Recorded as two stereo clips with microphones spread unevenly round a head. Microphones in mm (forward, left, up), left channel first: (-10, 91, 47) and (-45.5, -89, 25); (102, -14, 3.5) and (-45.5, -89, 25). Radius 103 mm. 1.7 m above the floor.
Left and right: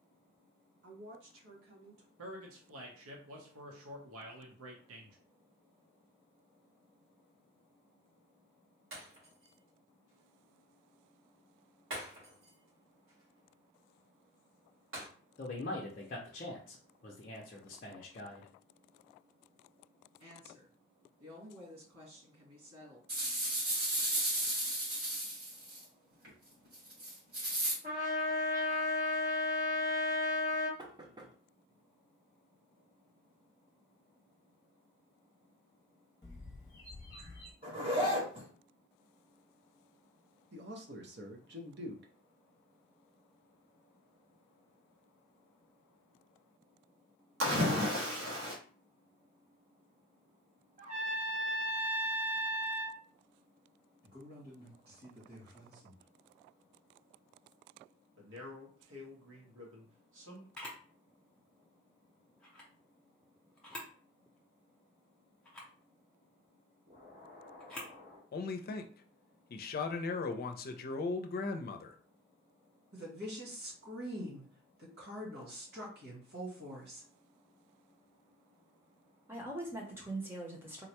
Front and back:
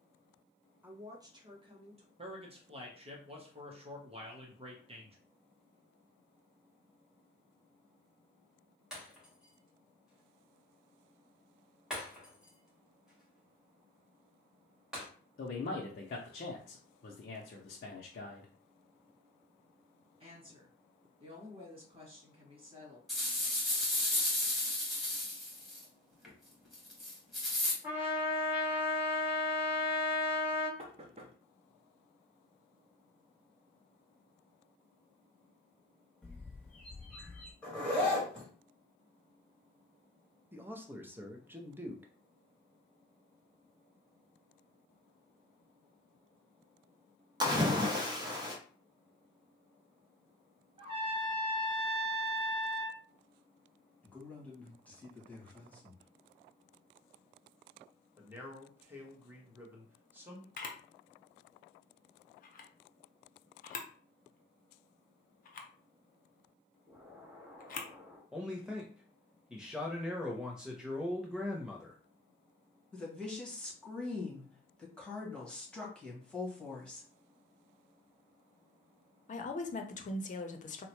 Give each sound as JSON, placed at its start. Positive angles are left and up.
{"t": 0.8, "sound": "a woman speaking", "azimuth_deg": -70, "distance_m": 0.9}
{"t": 2.2, "sound": "a man speaking", "azimuth_deg": -100, "distance_m": 0.9}
{"t": 8.9, "sound": "breaking glass", "azimuth_deg": -70, "distance_m": 2.0}
{"t": 15.4, "sound": "a man speaking", "azimuth_deg": 60, "distance_m": 0.5}
{"t": 20.2, "sound": "a woman speaking", "azimuth_deg": -100, "distance_m": 2.5}
{"t": 23.1, "sound": "a rattle", "azimuth_deg": -70, "distance_m": 2.0}
{"t": 27.8, "sound": "a trumpet", "azimuth_deg": -100, "distance_m": 1.5}
{"t": 30.8, "sound": "knocking", "azimuth_deg": -170, "distance_m": 0.5}
{"t": 36.2, "sound": "a bird", "azimuth_deg": 120, "distance_m": 1.0}
{"t": 37.6, "sound": "a zipper", "azimuth_deg": -70, "distance_m": 1.5}
{"t": 40.5, "sound": "a man speaking", "azimuth_deg": -90, "distance_m": 0.6}
{"t": 47.4, "sound": "a splash", "azimuth_deg": -100, "distance_m": 1.0}
{"t": 50.8, "sound": "a trumpet", "azimuth_deg": -135, "distance_m": 0.7}
{"t": 54.0, "sound": "a man speaking", "azimuth_deg": -55, "distance_m": 1.6}
{"t": 58.2, "sound": "a man speaking", "azimuth_deg": -75, "distance_m": 1.4}
{"t": 60.6, "sound": "a camera shutter", "azimuth_deg": 0, "distance_m": 0.7}
{"t": 66.9, "sound": "an explosion", "azimuth_deg": -85, "distance_m": 2.5}
{"t": 68.3, "sound": "a man speaking", "azimuth_deg": 120, "distance_m": 0.5}
{"t": 72.9, "sound": "a woman speaking", "azimuth_deg": -60, "distance_m": 1.7}
{"t": 79.3, "sound": "a woman speaking", "azimuth_deg": -20, "distance_m": 0.7}